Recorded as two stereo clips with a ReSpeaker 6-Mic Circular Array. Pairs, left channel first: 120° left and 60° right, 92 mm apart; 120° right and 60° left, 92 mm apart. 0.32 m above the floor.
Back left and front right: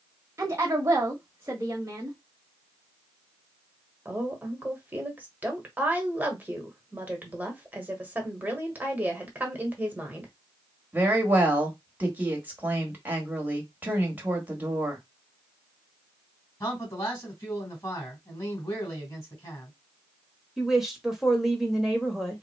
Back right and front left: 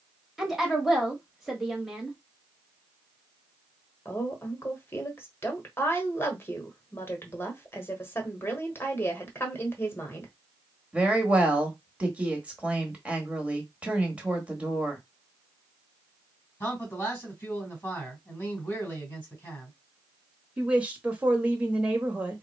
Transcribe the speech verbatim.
"And ever will," said the young man. "Oh, Uncle Felix, don't I love you!" muttered Bluff, as if a sudden brilliant idea had come into his mind. "Very well!" Dickie exclaimed angrily, turning toward the door. Tom put the last of the fuel in the fire and leaned wearily against the cab. He wished before leaving the neighborhood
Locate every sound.
0.4 s a woman speaking: 30° right, 1.2 m
4.0 s a woman speaking: 105° right, 1.2 m
10.9 s a woman speaking: 5° right, 1.4 m
16.6 s a man speaking: 175° left, 3 m
20.6 s a woman speaking: 15° left, 0.8 m